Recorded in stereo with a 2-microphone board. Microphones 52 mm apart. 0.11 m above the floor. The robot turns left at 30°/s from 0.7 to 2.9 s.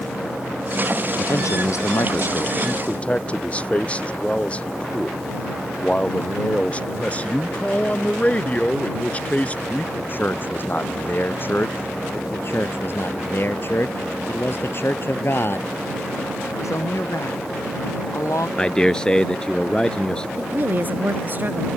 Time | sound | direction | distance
1.2 | a man speaking | 105° left | ?
2.6 | a man speaking | 15° left (ahead or behind) | ?
6.9 | a man speaking | 25° left (ahead or behind) | ?
9.9 | a man speaking | 40° left (ahead or behind) | ?
12.3 | a man speaking | 50° left (ahead or behind) | ?
16.5 | a woman speaking | 80° left | ?
18.6 | a man speaking | 15° left (ahead or behind) | ?
20.4 | a woman speaking | 40° right (ahead or behind) | ?